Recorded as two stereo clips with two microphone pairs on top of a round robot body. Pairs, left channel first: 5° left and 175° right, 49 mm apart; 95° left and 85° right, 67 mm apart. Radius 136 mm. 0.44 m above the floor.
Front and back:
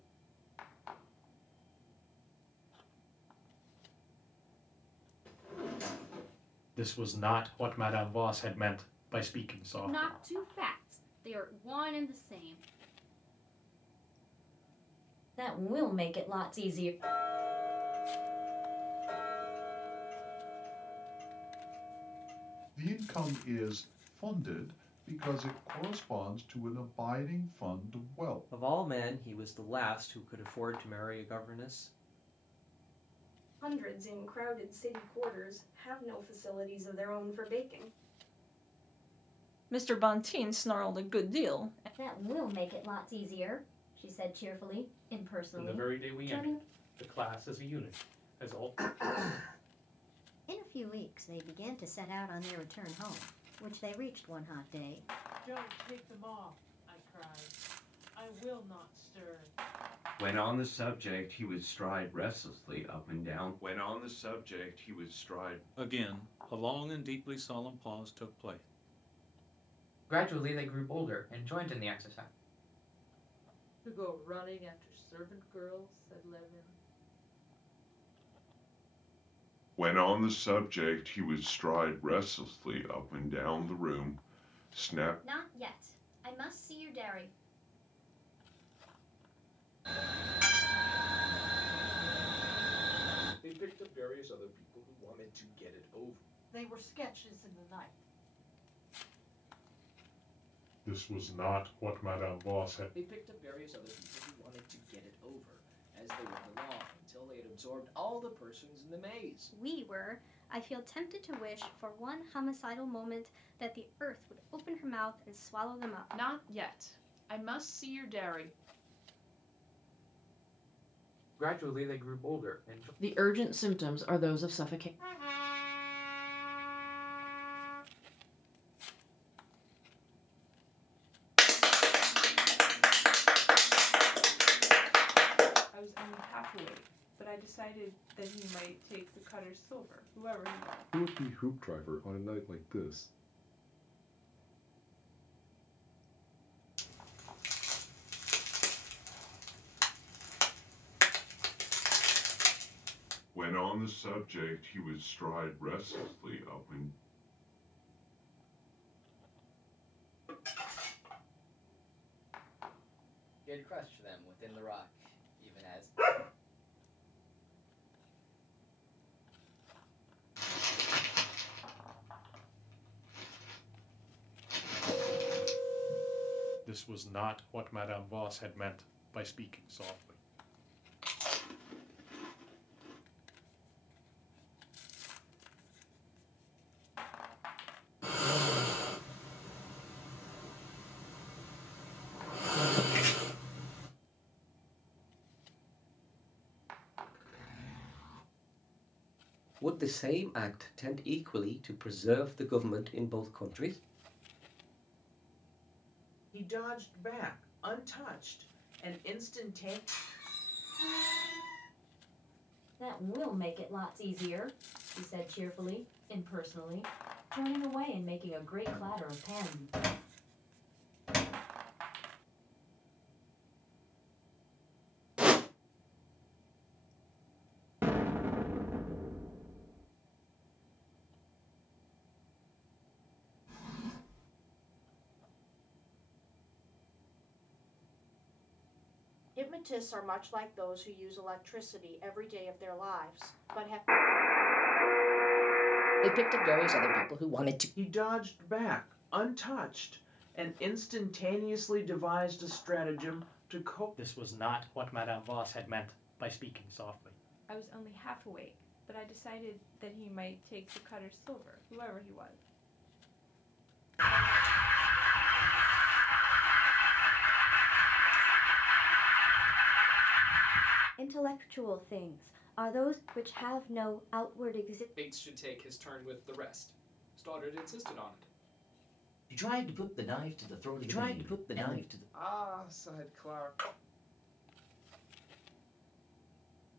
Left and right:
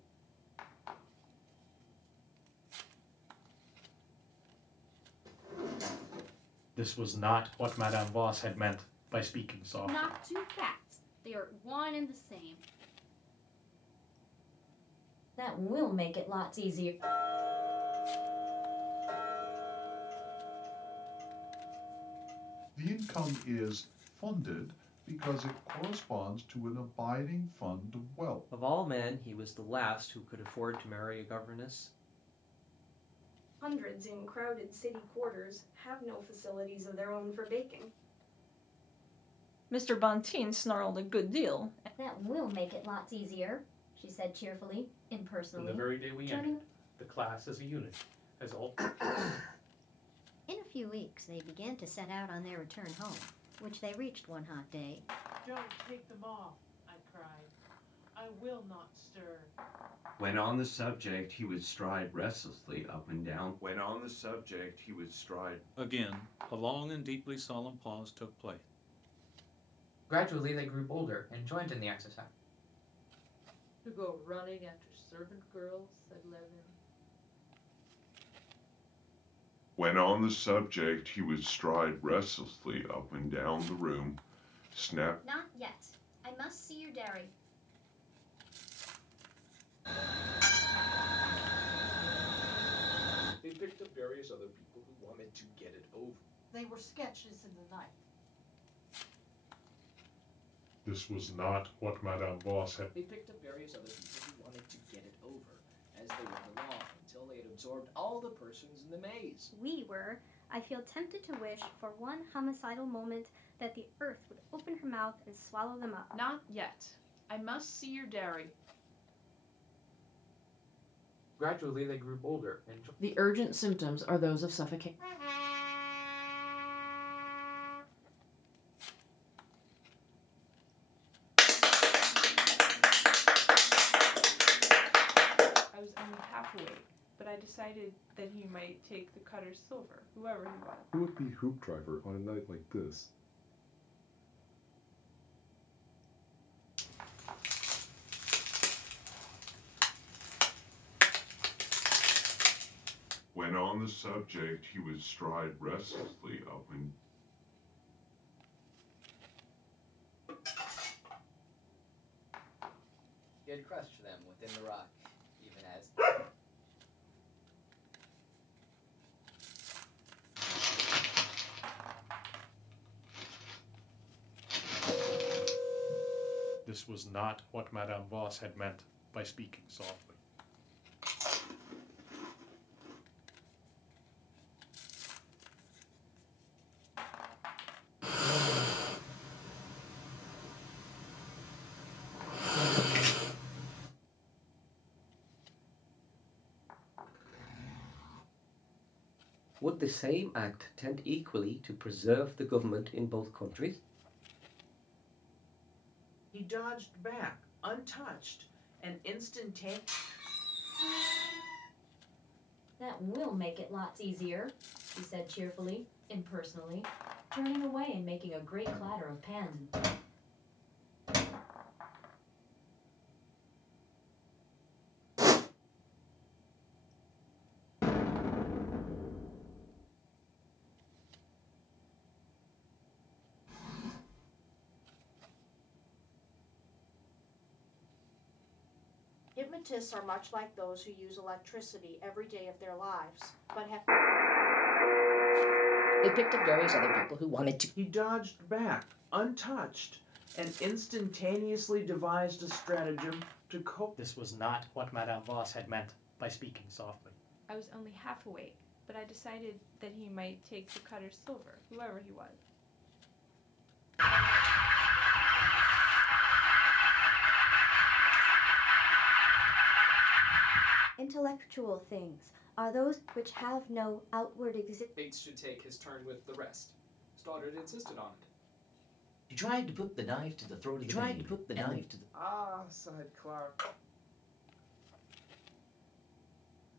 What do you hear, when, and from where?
5.2 s a drawer: 65° right, 1.1 m
6.8 s a man speaking: 90° right, 1.4 m
9.8 s a woman speaking: 175° left, 1.0 m
15.4 s a woman speaking: 120° left, 1.4 m
17.0 s ticking: 35° right, 1.8 m
22.8 s a man speaking: 160° right, 1.5 m
28.5 s a man speaking: 45° left, 0.7 m
33.6 s a woman speaking: 20° right, 2.5 m
39.7 s a woman speaking: 170° left, 0.8 m
42.0 s a woman speaking: 55° left, 1.5 m
45.6 s a man speaking: 45° left, 1.4 m
48.8 s throat clearing: straight ahead, 2.5 m
50.5 s a woman speaking: 35° left, 0.8 m
55.5 s a woman speaking: 25° right, 2.5 m
60.2 s a man speaking: 50° left, 2.5 m
63.6 s a man speaking: 85° right, 1.2 m
65.8 s a man speaking: 160° right, 0.7 m
70.1 s a man speaking: 80° left, 1.6 m
73.8 s a woman speaking: 35° left, 1.3 m
79.8 s a man speaking: 175° left, 1.1 m
85.2 s a woman speaking: 165° right, 1.3 m
89.8 s a bell: 150° left, 1.7 m
93.4 s a man speaking: 35° left, 2.5 m
96.5 s a man speaking: 55° left, 2 m
100.8 s a man speaking: 5° left, 1.2 m
103.0 s a man speaking: 160° left, 1.2 m
109.5 s a woman speaking: 110° right, 0.8 m
116.1 s a woman speaking: 170° left, 1.1 m
121.4 s a man speaking: 30° left, 1.9 m
123.0 s a woman speaking: 110° left, 0.7 m
125.0 s a trumpet: 50° left, 2 m
131.4 s a clap: 160° right, 0.9 m
135.7 s a woman speaking: 35° right, 1.1 m
140.9 s a man speaking: 95° left, 0.7 m
146.8 s a crack: 30° left, 1.0 m
153.3 s a man speaking: 25° right, 2 m
155.9 s a whoosh: 30° right, 1.7 m
160.3 s crumpling: 50° left, 1.6 m
163.5 s a man speaking: 30° left, 1.9 m
166.0 s a dog barking: 35° left, 1.5 m
170.4 s crumpling: straight ahead, 1.1 m
174.9 s a phone ringing: straight ahead, 1.7 m
176.7 s a man speaking: 160° right, 0.8 m
181.0 s chewing: 80° right, 1.0 m
188.0 s snoring: 10° right, 0.9 m
192.9 s chopping: 5° left, 1.0 m
197.1 s a zipper: 50° left, 0.9 m
199.6 s a man speaking: 120° right, 1.0 m
206.3 s a woman speaking: 30° left, 1.3 m
209.9 s a squeak: 20° right, 1.1 m
212.8 s a woman speaking: 10° left, 2.5 m
218.7 s a cupboard door: 80° right, 1.5 m
225.2 s a whoosh: 115° right, 0.6 m
227.8 s an explosion: 145° left, 0.8 m
233.5 s a drawer: 5° right, 1.4 m
239.4 s a woman speaking: 150° left, 1.4 m
243.9 s a buzzer: 75° right, 1.2 m
246.0 s a man speaking: 175° left, 0.7 m
247.8 s a woman speaking: 95° right, 0.8 m
254.0 s a man speaking: 70° left, 0.9 m
257.5 s a woman speaking: 55° right, 0.9 m
264.0 s an alarm: 30° left, 1.0 m
271.0 s a woman speaking: 70° left, 0.8 m
274.9 s a man speaking: 110° right, 1.8 m
279.3 s a man speaking: 5° right, 1.7 m
280.8 s a man speaking: 60° left, 0.9 m
282.1 s a woman speaking: 105° right, 1.0 m
283.6 s a splash: 65° left, 1.7 m